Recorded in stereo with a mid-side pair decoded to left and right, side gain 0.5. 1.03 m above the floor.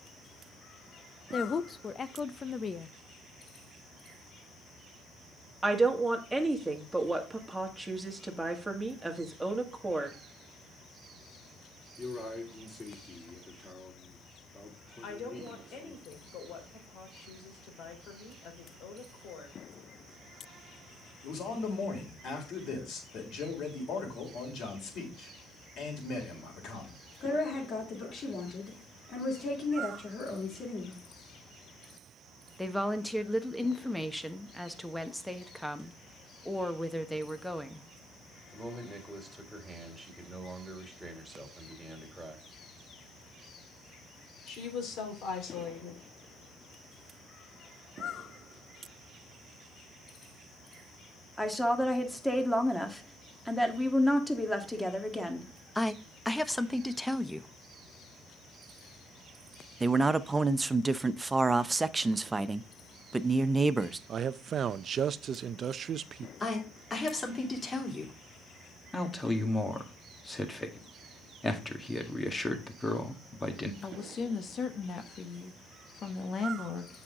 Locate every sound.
1.3 s a woman speaking: 35° left, 0.7 m
5.6 s a woman speaking: 10° right, 1.9 m
12.0 s a man speaking: 25° left, 2.5 m
15.0 s a woman speaking: 70° left, 3.5 m
21.2 s a man speaking: 60° left, 4 m
27.2 s a woman speaking: 50° left, 3.5 m
32.6 s a woman speaking: straight ahead, 1.1 m
38.5 s a man speaking: 5° right, 2.5 m
44.5 s a woman speaking: 70° left, 3 m
51.4 s a woman speaking: 5° left, 1.7 m
55.8 s a woman speaking: 5° left, 0.8 m
59.8 s a man speaking: 20° right, 0.6 m
64.1 s a man speaking: 50° right, 0.5 m
66.4 s a woman speaking: 30° left, 2.5 m
68.9 s a man speaking: 15° left, 1.7 m
73.8 s a woman speaking: 45° left, 1.0 m